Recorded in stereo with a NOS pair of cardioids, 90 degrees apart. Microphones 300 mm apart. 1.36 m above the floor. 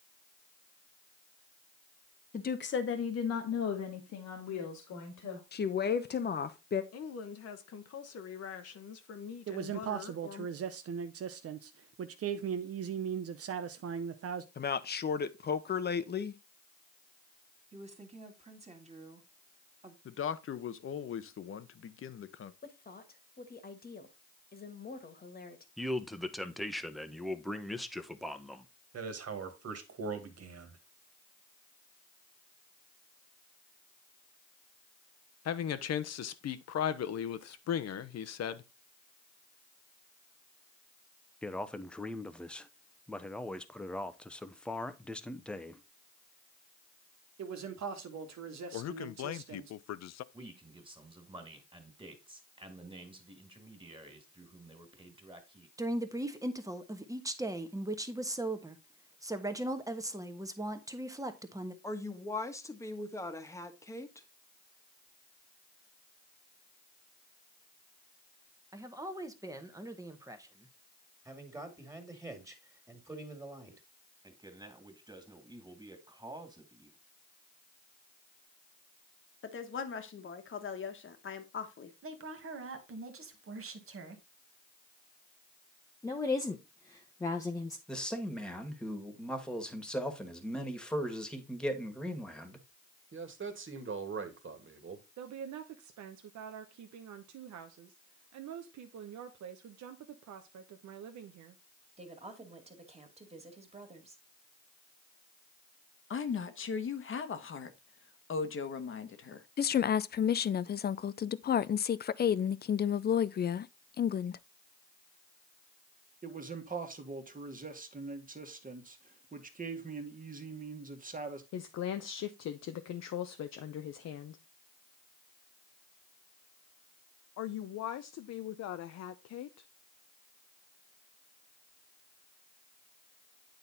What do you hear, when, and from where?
2.3 s a woman speaking: 25° left, 0.8 m; by 5.4 s 75° left, 2 m
5.5 s a woman speaking: 35° left, 0.7 m
6.9 s a woman speaking: 55° left, 1.1 m
9.5 s a man speaking: 50° right, 0.7 m
14.6 s a man speaking: 35° left, 0.9 m
17.7 s a woman speaking: 20° right, 2.5 m
20.1 s a man speaking: 45° left, 0.9 m
22.6 s a woman speaking: 30° left, 1.7 m
25.8 s a man speaking: straight ahead, 1.1 m
28.9 s a man speaking: 55° right, 1.9 m
35.5 s a man speaking: 60° left, 1.0 m
41.4 s a man speaking: 5° left, 0.9 m
47.4 s a man speaking: 60° right, 1.6 m
48.7 s a man speaking: 60° left, 0.6 m
50.3 s a man speaking: 15° right, 2.5 m
55.8 s a woman speaking: 10° right, 1.2 m
61.8 s a woman speaking: 10° left, 1.4 m
68.7 s a man speaking: 10° right, 1.3 m
71.2 s a man speaking: 10° right, 2.5 m
74.2 s a man speaking: 15° right, 2.5 m
79.4 s a woman speaking: 40° left, 1.4 m
82.0 s a woman speaking: 45° right, 2.0 m
86.0 s a woman speaking: 10° left, 1.0 m
87.9 s a man speaking: 5° left, 1.9 m
93.1 s a man speaking: 40° right, 1.8 m
95.2 s a woman speaking: 70° right, 0.9 m
102.0 s a woman speaking: 20° right, 2 m
106.1 s a woman speaking: 45° left, 1.2 m
109.6 s a woman speaking: 35° left, 0.5 m
116.2 s a man speaking: 25° right, 1.7 m
121.5 s a woman speaking: 60° left, 0.7 m
127.4 s a woman speaking: 60° left, 0.6 m